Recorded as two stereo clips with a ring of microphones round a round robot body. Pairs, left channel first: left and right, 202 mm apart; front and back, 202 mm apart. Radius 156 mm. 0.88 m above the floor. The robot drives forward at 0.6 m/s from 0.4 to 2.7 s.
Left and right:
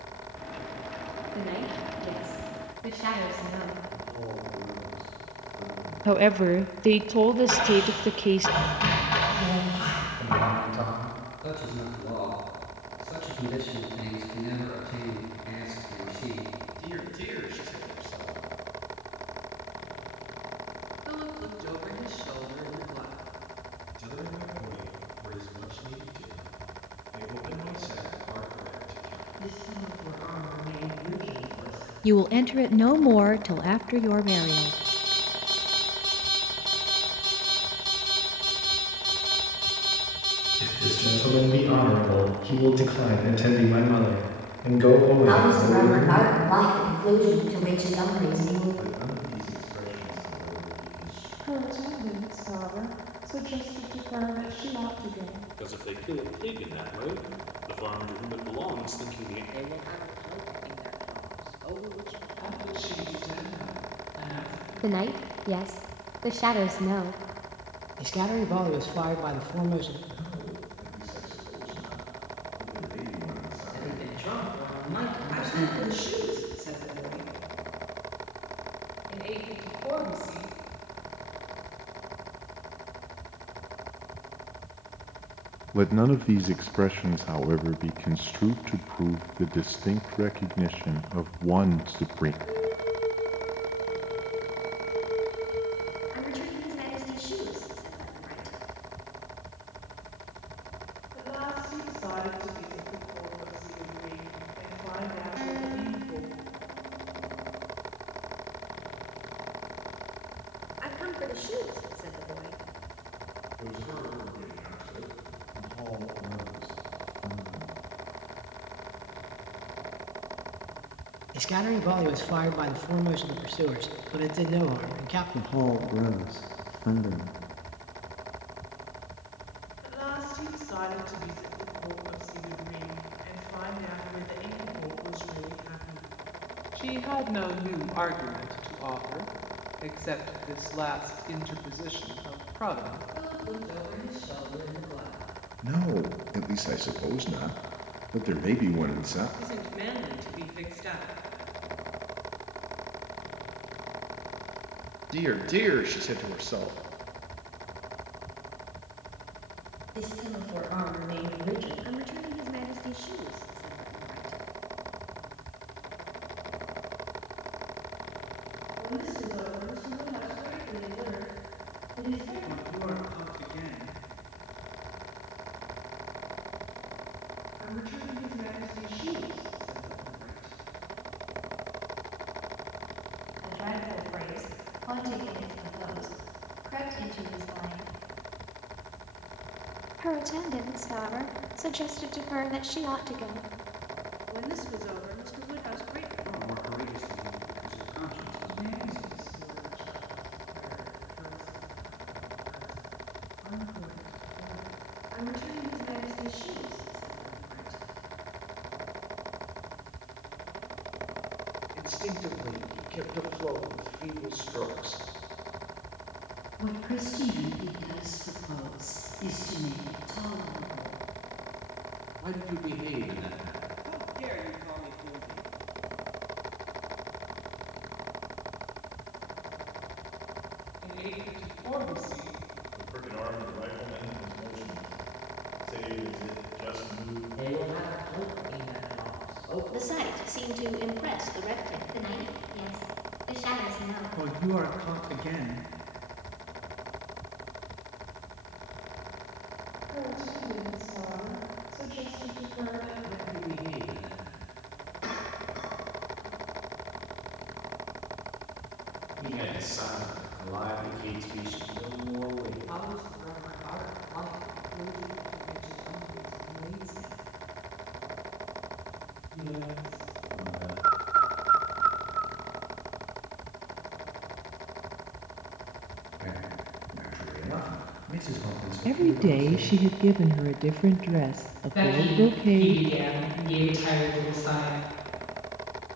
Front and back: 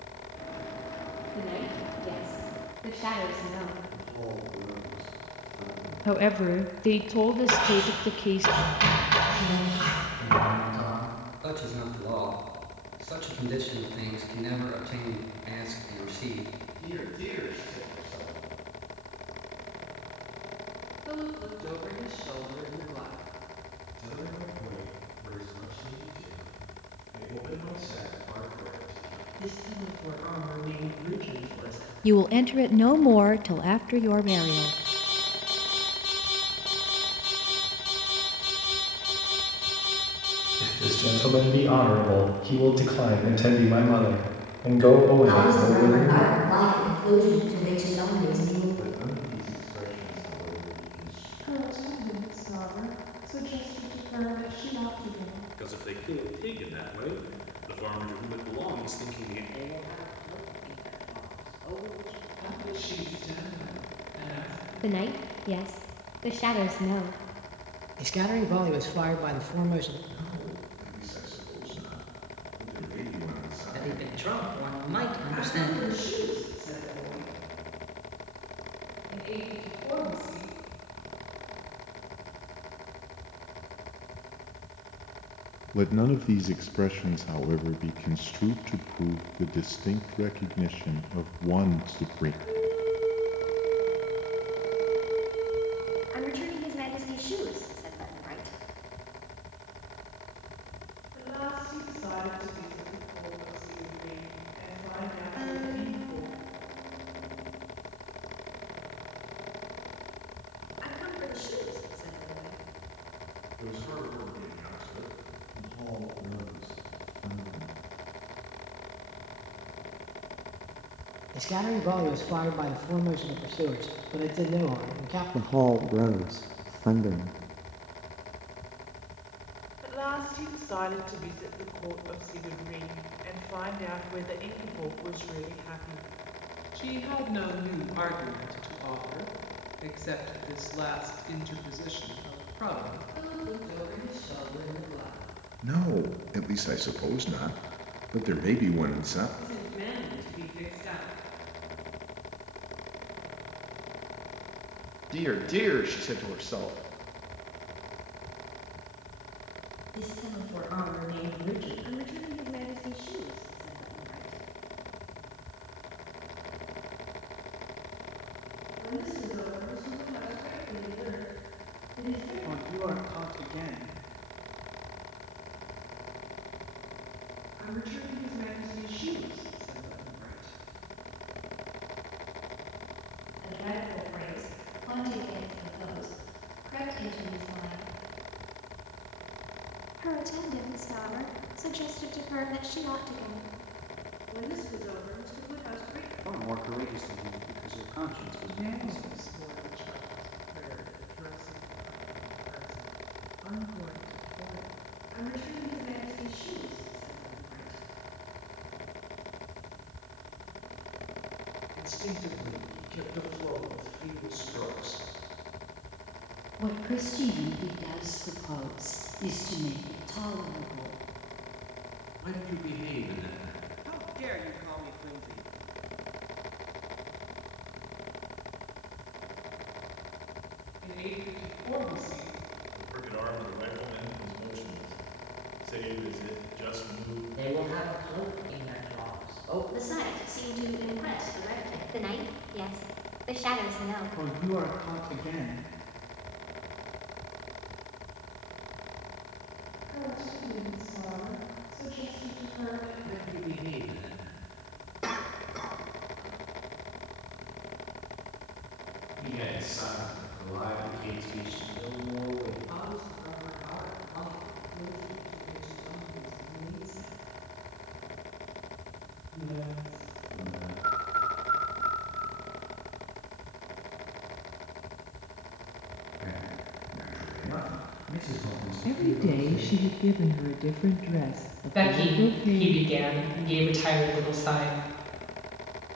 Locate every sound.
1.4 s a woman speaking: 55° right, 2.0 m; by 3.8 s 80° right, 1.7 m
3.9 s a man speaking: 145° right, 2.5 m
6.0 s a woman speaking: 45° right, 0.7 m
7.5 s writing: 160° left, 9 m
9.4 s a man speaking: 35° right, 5 m
11.4 s a man speaking: 150° left, 5 m
16.8 s a man speaking: 75° right, 5 m
21.1 s a woman speaking: 90° right, 3 m
24.0 s a man speaking: 35° right, 7.5 m
29.4 s a woman speaking: 155° left, 9 m
32.0 s a woman speaking: 50° left, 0.5 m
34.3 s an alarm: 20° right, 5 m
40.6 s a man speaking: 70° left, 5 m
45.2 s a woman speaking: 10° left, 7 m
48.8 s a man speaking: 75° right, 4.5 m
51.4 s a woman speaking: 15° right, 2.5 m
55.6 s a man speaking: 30° left, 2.5 m
59.5 s a man speaking: 60° right, 2 m
62.4 s a woman speaking: 25° left, 9 m
64.8 s a woman speaking: 25° right, 0.9 m
68.0 s a man speaking: 155° right, 1.1 m
70.1 s a man speaking: 170° right, 3.5 m
73.7 s a man speaking: 145° left, 3 m
75.3 s a woman speaking: 50° right, 8.5 m
79.1 s a woman speaking: 5° right, 4 m
85.7 s a man speaking: 10° right, 0.5 m
92.4 s a flute: 70° left, 4 m
96.1 s a woman speaking: 80° left, 3.5 m
101.1 s a woman speaking: 20° left, 4 m
105.4 s a guitar: 100° right, 1.2 m
110.8 s a woman speaking: 10° right, 3 m
113.6 s a man speaking: 150° right, 3.5 m
115.5 s a man speaking: 25° left, 5 m
121.3 s a man speaking: 105° right, 1.0 m
125.3 s a man speaking: 105° left, 0.8 m
129.8 s a woman speaking: 80° left, 3 m
136.8 s a woman speaking: 10° left, 2 m
143.1 s a woman speaking: 25° left, 5 m
145.6 s a man speaking: 140° right, 0.8 m
149.4 s a woman speaking: 55° right, 2.5 m
155.1 s a man speaking: 90° right, 1.2 m
159.9 s a woman speaking: 45° right, 4.5 m
161.8 s a woman speaking: 85° right, 1.3 m
168.8 s a woman speaking: 30° right, 6 m
172.4 s a man speaking: 110° left, 2 m
177.6 s a woman speaking: 160° right, 2.5 m
183.4 s a woman speaking: 15° right, 7 m
190.0 s a woman speaking: straight ahead, 2 m
194.3 s a woman speaking: 50° right, 2.5 m
196.2 s a man speaking: 110° left, 1.9 m
198.5 s a woman speaking: 95° left, 10 m
205.1 s a woman speaking: 25° right, 9 m
211.7 s a woman speaking: 5° right, 3.5 m
216.6 s a woman speaking: 70° left, 2 m
222.2 s a man speaking: 20° right, 3 m
223.9 s a man speaking: 150° right, 1.8 m
230.8 s a woman speaking: 25° left, 7.5 m
232.8 s a man speaking: straight behind, 4 m
237.4 s a man speaking: 150° left, 4 m
239.7 s a woman speaking: 40° right, 2.5 m
241.9 s a woman speaking: 95° left, 3.5 m
244.2 s a man speaking: 75° right, 1.3 m
249.9 s a woman speaking: 30° right, 5 m
253.0 s a man speaking: 165° left, 2.5 m
255.0 s a cough: 90° left, 3.5 m
259.2 s a man speaking: 20° right, 8.5 m
262.7 s a woman speaking: 10° left, 9.5 m
269.3 s a man speaking: 60° right, 6.5 m
270.8 s a bird: 115° right, 0.6 m
276.2 s a man speaking: 45° right, 4 m
278.9 s a woman speaking: 40° right, 0.7 m
281.8 s a woman speaking: 90° left, 4.5 m